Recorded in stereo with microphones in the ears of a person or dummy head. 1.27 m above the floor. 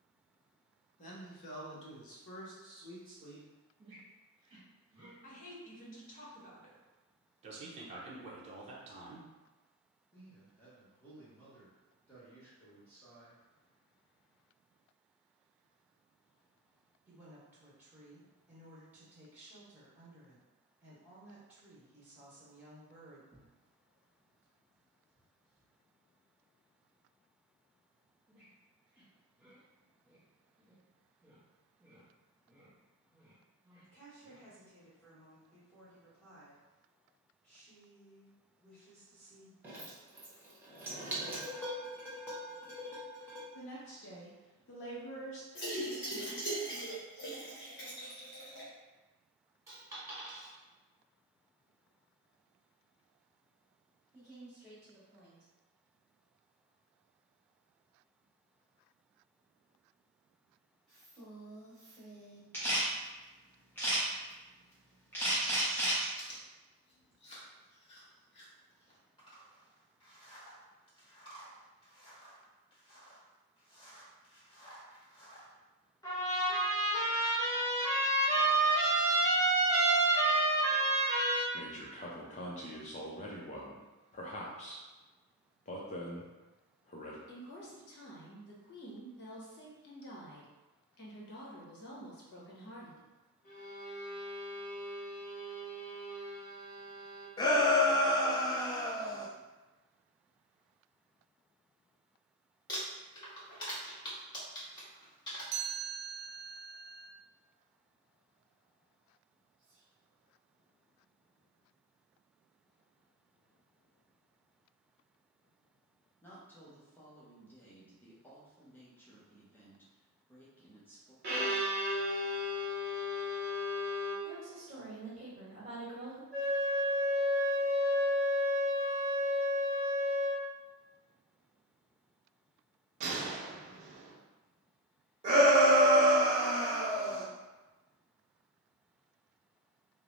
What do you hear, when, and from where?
1.0 s a man speaking: 35° left (ahead or behind), 1.0 m; by 3.5 s 30° left (ahead or behind), 1.1 m
3.8 s a squeak: 35° right (ahead or behind), 1.0 m
5.2 s a woman speaking: 40° left (ahead or behind), 0.9 m
7.4 s a man speaking: 40° right (ahead or behind), 0.6 m
10.1 s a man speaking: 15° left (ahead or behind), 0.9 m
17.1 s a woman speaking: 15° right (ahead or behind), 1.2 m
23.3 s tearing paper: 5° right (ahead or behind), 0.6 m
28.3 s a squeak: 5° right (ahead or behind), 0.9 m
33.8 s a woman speaking: 10° left (ahead or behind), 1.1 m
39.6 s dripping: 15° right (ahead or behind), 0.9 m
41.2 s dishes clattering: 15° left (ahead or behind), 0.5 m
43.5 s a woman speaking: 55° left (ahead or behind), 0.5 m
45.5 s a splash: 55° left (ahead or behind), 0.8 m
49.7 s a dropped coin: 20° right (ahead or behind), 1.5 m
54.1 s a woman speaking: 5° right (ahead or behind), 1.2 m
60.9 s a woman speaking: 5° left (ahead or behind), 1.3 m
62.5 s a camera shutter: 15° left (ahead or behind), 0.8 m
66.2 s chewing: 30° left (ahead or behind), 0.9 m
69.2 s a zipper: 25° left (ahead or behind), 1.3 m
76.0 s a trumpet: 15° left (ahead or behind), 0.6 m
81.5 s a man speaking: 30° left (ahead or behind), 0.5 m
87.3 s a woman speaking: 50° left (ahead or behind), 0.9 m
93.4 s a violin: 40° left (ahead or behind), 1.1 m
97.4 s a shout: 20° left (ahead or behind), 0.6 m
102.7 s crumpling: 20° left (ahead or behind), 1.2 m
105.5 s a chime: 55° right (ahead or behind), 0.5 m
109.6 s whispering: 25° left (ahead or behind), 1.5 m
116.2 s a woman speaking: 10° left (ahead or behind), 0.6 m
121.2 s a violin: 45° right (ahead or behind), 0.8 m
124.2 s a woman speaking: 30° right (ahead or behind), 1.2 m
126.3 s a flute: 35° right (ahead or behind), 1.4 m
133.0 s a gunshot: 45° right (ahead or behind), 0.6 m
135.2 s a shout: 25° right (ahead or behind), 0.9 m